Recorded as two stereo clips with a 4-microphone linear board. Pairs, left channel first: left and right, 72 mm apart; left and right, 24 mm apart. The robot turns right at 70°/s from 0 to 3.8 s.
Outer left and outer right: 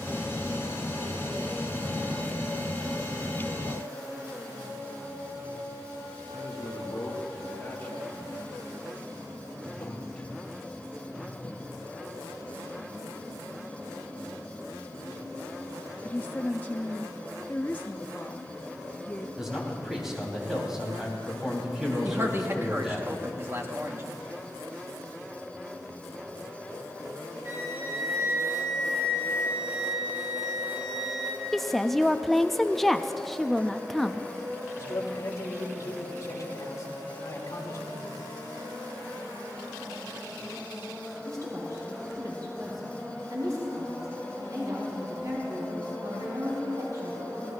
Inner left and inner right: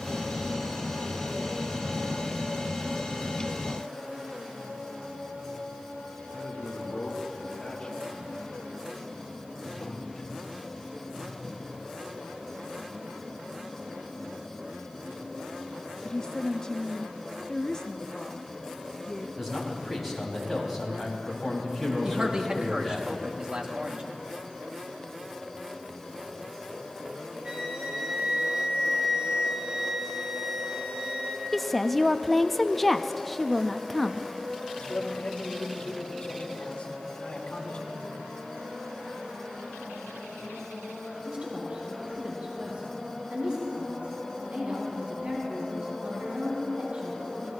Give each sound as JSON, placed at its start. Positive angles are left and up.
{"t": 6.3, "sound": "a man speaking", "side_deg": 15, "distance_m": 2.5}
{"t": 9.6, "sound": "a drawer", "side_deg": 15, "distance_m": 4.0}
{"t": 16.0, "sound": "a woman speaking", "side_deg": 25, "distance_m": 0.8}
{"t": 19.4, "sound": "a man speaking", "side_deg": -5, "distance_m": 4.5}
{"t": 22.0, "sound": "a man speaking", "side_deg": -35, "distance_m": 1.4}
{"t": 27.4, "sound": "a flute", "side_deg": -60, "distance_m": 7.0}
{"t": 31.5, "sound": "a woman speaking", "side_deg": 5, "distance_m": 0.5}
{"t": 34.7, "sound": "a man speaking", "side_deg": 50, "distance_m": 2.5}
{"t": 41.2, "sound": "a woman speaking", "side_deg": -60, "distance_m": 5.0}